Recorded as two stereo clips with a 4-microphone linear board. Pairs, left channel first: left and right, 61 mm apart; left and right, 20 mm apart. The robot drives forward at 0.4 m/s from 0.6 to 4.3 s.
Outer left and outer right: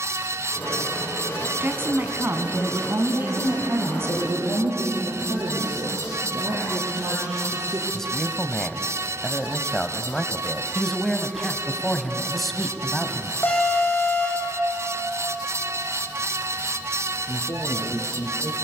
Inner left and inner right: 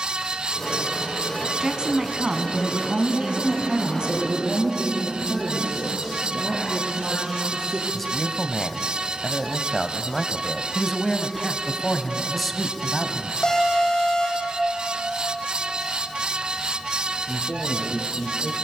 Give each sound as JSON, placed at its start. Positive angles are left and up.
{"t": 1.6, "sound": "a woman speaking", "side_deg": -35, "distance_m": 2.5}
{"t": 3.1, "sound": "a woman speaking", "side_deg": -75, "distance_m": 6.5}
{"t": 7.9, "sound": "a man speaking", "side_deg": 5, "distance_m": 1.2}
{"t": 10.8, "sound": "a man speaking", "side_deg": 0, "distance_m": 1.9}
{"t": 13.4, "sound": "an alarm", "side_deg": 35, "distance_m": 7.5}
{"t": 17.3, "sound": "a man speaking", "side_deg": 50, "distance_m": 4.5}